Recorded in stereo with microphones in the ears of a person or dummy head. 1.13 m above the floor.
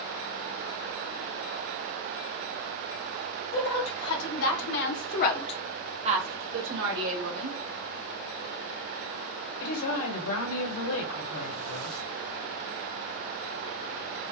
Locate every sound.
3.5 s a woman speaking: 75° left (ahead or behind), 2 m; by 7.6 s 70° right (ahead or behind), 1.8 m
9.6 s a woman speaking: 75° left (ahead or behind), 2 m